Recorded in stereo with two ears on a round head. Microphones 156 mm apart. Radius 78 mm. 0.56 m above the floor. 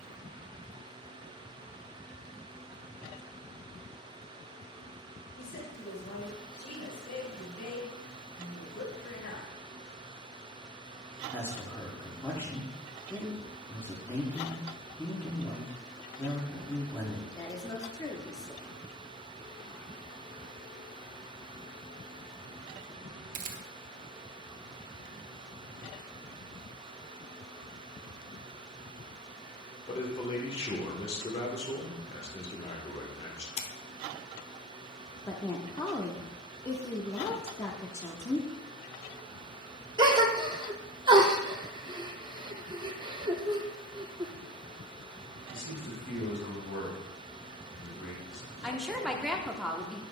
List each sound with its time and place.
5.4 s a woman speaking: 60° left (ahead or behind), 3 m
11.3 s a man speaking: 15° left (ahead or behind), 1.4 m
17.4 s a woman speaking: 20° left (ahead or behind), 0.8 m
23.3 s a camera shutter: 45° right (ahead or behind), 0.6 m
29.9 s a man speaking: 35° left (ahead or behind), 1.5 m
33.6 s scissors: 40° left (ahead or behind), 0.7 m
35.3 s a woman speaking: 15° left (ahead or behind), 0.7 m
40.0 s a gasp: 25° right (ahead or behind), 0.6 m
45.5 s a man speaking: 70° left (ahead or behind), 3 m
48.6 s a woman speaking: centre (ahead or behind), 0.8 m